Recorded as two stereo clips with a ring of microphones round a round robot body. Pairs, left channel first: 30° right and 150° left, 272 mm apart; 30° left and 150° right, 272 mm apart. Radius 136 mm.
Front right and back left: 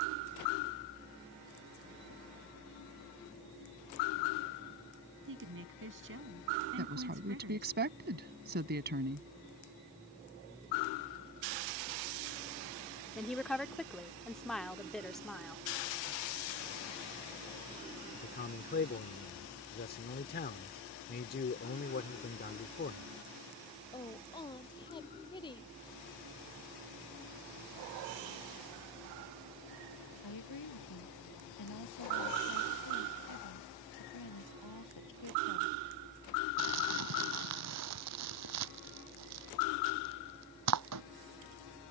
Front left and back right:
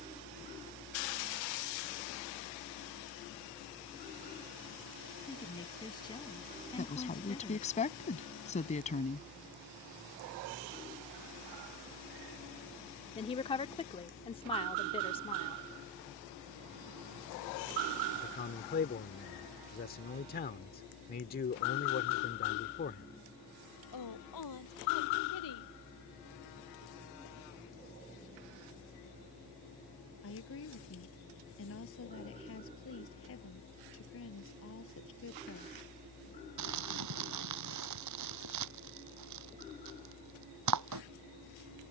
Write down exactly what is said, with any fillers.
That was hardly to be expected, said the attorney. Then he recovered quickly and smiled a bitter smile. The common Claiborne man, possessing only talent, may do only what has been done before him. Oh, Aunt, have pity. I agree with you, and also that a sad truth ever chagrins all such good health.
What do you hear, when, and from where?
5.3 s a woman speaking: 105° left
6.8 s a woman speaking: 95° left
13.2 s a woman speaking: 55° left
18.1 s a man speaking: straight ahead
23.9 s a woman speaking: 45° left
30.2 s a woman speaking: 15° right
36.6 s crumpling: straight behind